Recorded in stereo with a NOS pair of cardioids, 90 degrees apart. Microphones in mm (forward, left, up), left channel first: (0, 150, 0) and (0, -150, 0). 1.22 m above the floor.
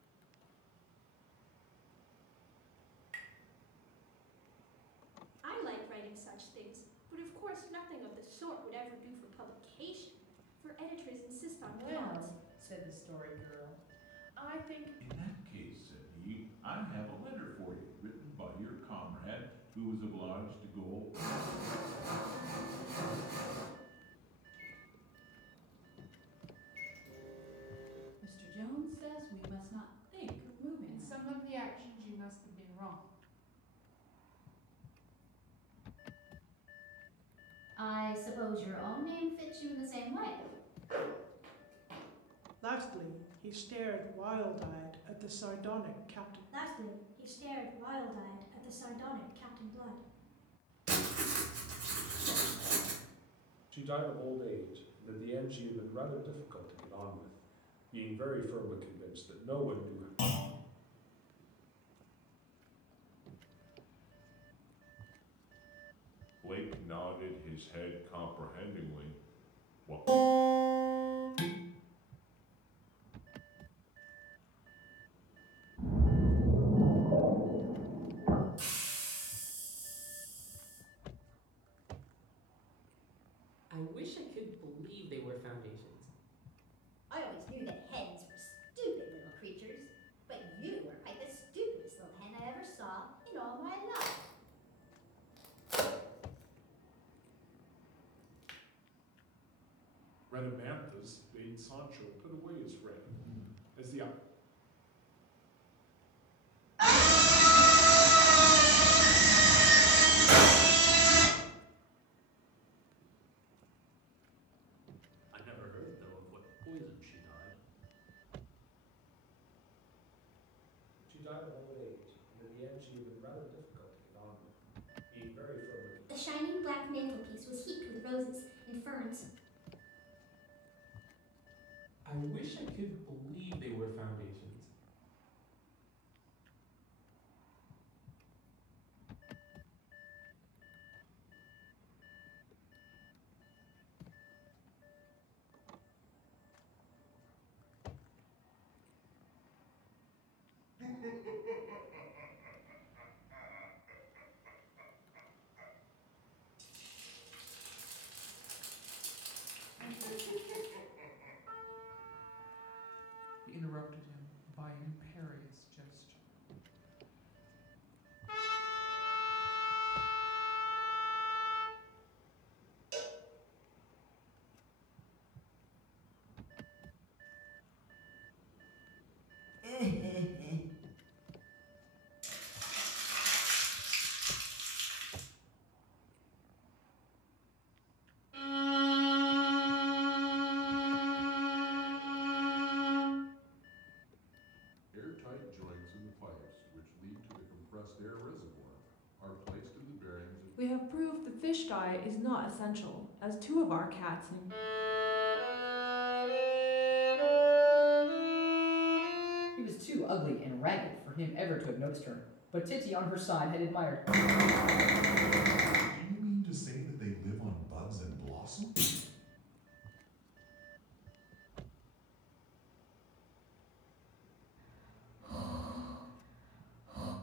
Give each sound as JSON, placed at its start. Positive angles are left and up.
{"t": 3.1, "sound": "tapping", "azimuth_deg": -25, "distance_m": 0.5}
{"t": 5.4, "sound": "a woman speaking", "azimuth_deg": -45, "distance_m": 0.7}
{"t": 11.7, "sound": "a woman speaking", "azimuth_deg": -30, "distance_m": 0.8}
{"t": 15.0, "sound": "a man speaking", "azimuth_deg": -40, "distance_m": 1.0}
{"t": 21.1, "sound": "sawing", "azimuth_deg": -35, "distance_m": 1.0}
{"t": 24.5, "sound": "a microwave", "azimuth_deg": -20, "distance_m": 0.6}
{"t": 28.2, "sound": "a woman speaking", "azimuth_deg": -45, "distance_m": 0.9}
{"t": 30.9, "sound": "a woman speaking", "azimuth_deg": -15, "distance_m": 0.7}
{"t": 37.8, "sound": "a woman speaking", "azimuth_deg": -35, "distance_m": 1.0}
{"t": 40.4, "sound": "a zipper", "azimuth_deg": -25, "distance_m": 0.7}
{"t": 42.6, "sound": "a woman speaking", "azimuth_deg": -55, "distance_m": 0.5}
{"t": 46.5, "sound": "a woman speaking", "azimuth_deg": -30, "distance_m": 1.0}
{"t": 50.9, "sound": "writing", "azimuth_deg": -50, "distance_m": 0.8}
{"t": 53.7, "sound": "a man speaking", "azimuth_deg": -15, "distance_m": 0.6}
{"t": 60.2, "sound": "a clunk", "azimuth_deg": 60, "distance_m": 0.7}
{"t": 66.4, "sound": "a man speaking", "azimuth_deg": 5, "distance_m": 0.5}
{"t": 70.1, "sound": "a guitar", "azimuth_deg": -50, "distance_m": 0.8}
{"t": 71.4, "sound": "dishes clattering", "azimuth_deg": 55, "distance_m": 0.6}
{"t": 75.8, "sound": "a splash", "azimuth_deg": -25, "distance_m": 0.8}
{"t": 78.6, "sound": "a hiss", "azimuth_deg": -55, "distance_m": 0.8}
{"t": 83.7, "sound": "a man speaking", "azimuth_deg": -40, "distance_m": 0.7}
{"t": 87.1, "sound": "a woman speaking", "azimuth_deg": -45, "distance_m": 0.8}
{"t": 94.0, "sound": "a crack", "azimuth_deg": 0, "distance_m": 0.5}
{"t": 100.3, "sound": "a man speaking", "azimuth_deg": -65, "distance_m": 0.7}
{"t": 103.1, "sound": "breathing", "azimuth_deg": -20, "distance_m": 0.7}
{"t": 106.8, "sound": "a scream", "azimuth_deg": -35, "distance_m": 1.0}
{"t": 110.3, "sound": "a gunshot", "azimuth_deg": -65, "distance_m": 0.9}
{"t": 115.3, "sound": "a man speaking", "azimuth_deg": -70, "distance_m": 0.7}
{"t": 121.1, "sound": "a man speaking", "azimuth_deg": -35, "distance_m": 0.8}
{"t": 126.1, "sound": "a woman speaking", "azimuth_deg": -45, "distance_m": 0.9}
{"t": 132.1, "sound": "a man speaking", "azimuth_deg": -40, "distance_m": 0.9}
{"t": 150.8, "sound": "laughter", "azimuth_deg": -35, "distance_m": 1.0}
{"t": 156.6, "sound": "frying", "azimuth_deg": -60, "distance_m": 0.9}
{"t": 159.8, "sound": "laughter", "azimuth_deg": -25, "distance_m": 0.8}
{"t": 161.5, "sound": "a trumpet", "azimuth_deg": -40, "distance_m": 0.9}
{"t": 163.5, "sound": "a woman speaking", "azimuth_deg": 10, "distance_m": 0.6}
{"t": 168.3, "sound": "a trumpet", "azimuth_deg": 65, "distance_m": 0.6}
{"t": 172.9, "sound": "a cowbell", "azimuth_deg": -65, "distance_m": 0.6}
{"t": 179.6, "sound": "laughter", "azimuth_deg": -5, "distance_m": 0.6}
{"t": 182.2, "sound": "crumpling", "azimuth_deg": -40, "distance_m": 1.0}
{"t": 188.3, "sound": "a violin", "azimuth_deg": -35, "distance_m": 0.7}
{"t": 194.9, "sound": "a man speaking", "azimuth_deg": -30, "distance_m": 0.9}
{"t": 200.6, "sound": "a woman speaking", "azimuth_deg": 60, "distance_m": 0.5}
{"t": 204.5, "sound": "a violin", "azimuth_deg": -30, "distance_m": 0.9}
{"t": 209.6, "sound": "a man speaking", "azimuth_deg": 20, "distance_m": 0.5}
{"t": 214.1, "sound": "typing on a keyboard", "azimuth_deg": -40, "distance_m": 0.9}
{"t": 215.9, "sound": "a man speaking", "azimuth_deg": -40, "distance_m": 1.0}
{"t": 218.8, "sound": "a clunk", "azimuth_deg": 40, "distance_m": 0.5}
{"t": 224.6, "sound": "breathing", "azimuth_deg": -40, "distance_m": 0.9}